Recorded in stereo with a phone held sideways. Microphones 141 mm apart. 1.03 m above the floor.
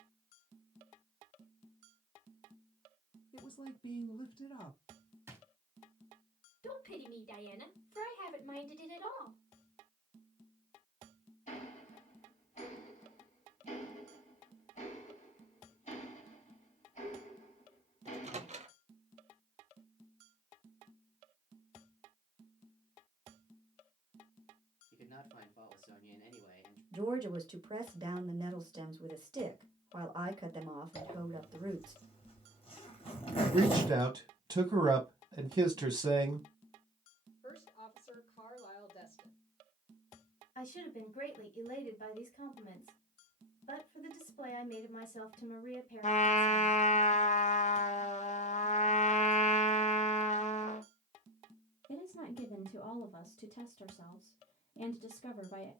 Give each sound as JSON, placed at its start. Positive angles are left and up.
{"t": 3.3, "sound": "a woman speaking", "side_deg": 35, "distance_m": 0.8}
{"t": 5.3, "sound": "a drawer", "side_deg": -15, "distance_m": 0.8}
{"t": 6.6, "sound": "a woman speaking", "side_deg": 80, "distance_m": 1.5}
{"t": 11.5, "sound": "ticking", "side_deg": 60, "distance_m": 1.3}
{"t": 18.1, "sound": "a microwave", "side_deg": -55, "distance_m": 0.6}
{"t": 24.9, "sound": "a man speaking", "side_deg": 70, "distance_m": 1.4}
{"t": 26.9, "sound": "a woman speaking", "side_deg": -30, "distance_m": 1.0}
{"t": 30.9, "sound": "a zipper", "side_deg": 40, "distance_m": 1.3}
{"t": 33.4, "sound": "a man speaking", "side_deg": -25, "distance_m": 0.8}
{"t": 37.4, "sound": "a woman speaking", "side_deg": 40, "distance_m": 1.2}
{"t": 40.5, "sound": "a woman speaking", "side_deg": 65, "distance_m": 1.6}
{"t": 46.0, "sound": "a trumpet", "side_deg": 55, "distance_m": 0.6}
{"t": 51.9, "sound": "a woman speaking", "side_deg": 60, "distance_m": 0.9}